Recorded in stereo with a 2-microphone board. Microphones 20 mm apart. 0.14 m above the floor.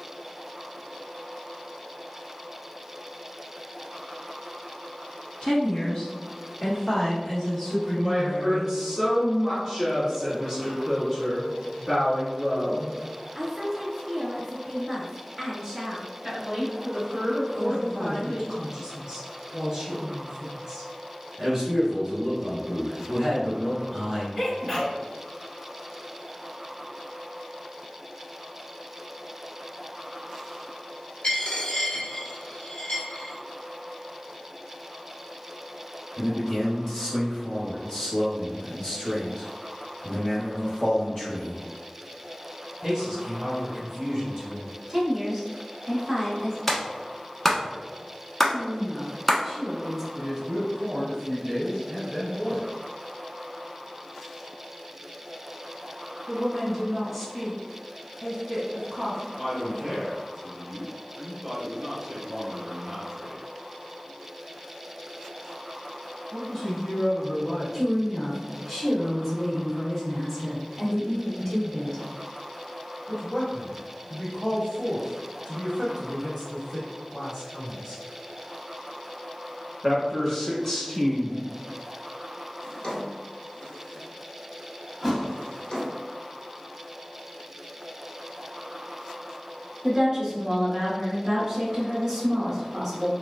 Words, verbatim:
Ten years, and five as a supernumerary. I've heard so much of, said Mister Quilter, bowing low. I sometimes feel as if they must and shall. At length, for the third or fourth time in consciousness, while she fits. And it was fearful to look on Brute, who had but one eye. And it began to swing forward slowly and straight, in the manner of a falling tree. Faces came out of confusion to him. Ten years, and five as... Oh, no, sure. It is good corn a few days, and then more. The woman did not speak. A fit of cough. I don't care. You thought it would not take longer than that. What was he here out of her life? Sure enough, Shiro was waiting for his master, and the evening tidbit. What weapon to be called forth to be effective against the thick last elements? Chapter sixteen. The Duchess was all about her and vouchsafed to her the smallest possible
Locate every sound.
5.4 s a woman speaking: 40° left (ahead or behind), 1.4 m; by 8.7 s 15° left (ahead or behind), 2 m
8.0 s a woman speaking: 10° left (ahead or behind), 1.6 m
13.3 s a woman speaking: 25° right (ahead or behind), 1.7 m
16.2 s a woman speaking: 20° right (ahead or behind), 1.4 m
17.5 s a woman speaking: 30° right (ahead or behind), 1.4 m
21.4 s a man speaking: 20° right (ahead or behind), 1.7 m
24.4 s a sneeze: 5° left (ahead or behind), 1.5 m
31.2 s a dropped coin: 50° left (ahead or behind), 1.3 m
36.2 s a man speaking: 25° left (ahead or behind), 1.8 m
42.8 s a man speaking: 25° right (ahead or behind), 1.9 m
44.9 s a woman speaking: 20° right (ahead or behind), 1.2 m
46.7 s a clap: 10° left (ahead or behind), 0.9 m
48.5 s a woman speaking: centre (ahead or behind), 1.1 m
50.1 s a man speaking: 15° right (ahead or behind), 1.5 m
56.3 s a woman speaking: 10° right (ahead or behind), 1.4 m
59.4 s a man speaking: 5° right (ahead or behind), 1.8 m
66.3 s a man speaking: 15° left (ahead or behind), 1.4 m
67.7 s a woman speaking: 15° left (ahead or behind), 1.9 m
73.1 s a man speaking: 20° left (ahead or behind), 1.8 m
79.8 s a man speaking: 25° left (ahead or behind), 1.2 m
82.6 s a drawer: 45° left (ahead or behind), 1.3 m
85.0 s a thud: centre (ahead or behind), 1.4 m
89.8 s a woman speaking: 25° right (ahead or behind), 1.2 m